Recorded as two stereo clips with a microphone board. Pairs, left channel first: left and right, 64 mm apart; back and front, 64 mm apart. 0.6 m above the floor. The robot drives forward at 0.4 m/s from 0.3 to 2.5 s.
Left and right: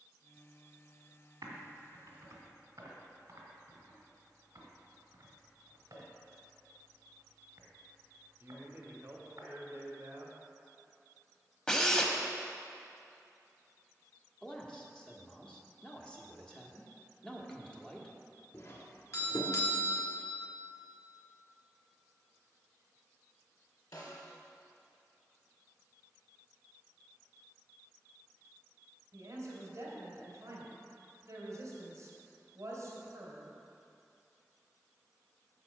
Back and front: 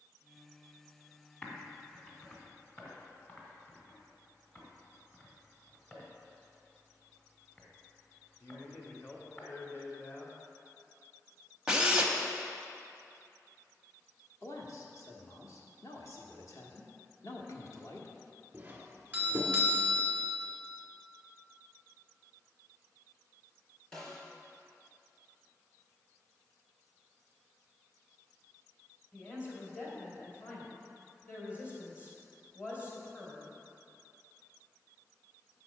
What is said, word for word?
Alas, said the mouse, now I see what has happened. Now what comes to light? The answer was definite and final. Their resistance was superb.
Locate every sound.
1.4 s typing on a keyboard: 115° right, 2 m; by 9.4 s 125° right, 2.5 m
8.4 s a man speaking: 130° right, 1.6 m
11.7 s a drill: 40° left, 0.9 m
14.4 s a man speaking: 160° left, 1.4 m
18.5 s a doorbell: 60° left, 1.6 m
23.9 s a snare drum: 100° left, 2 m
29.1 s a woman speaking: 125° right, 2.5 m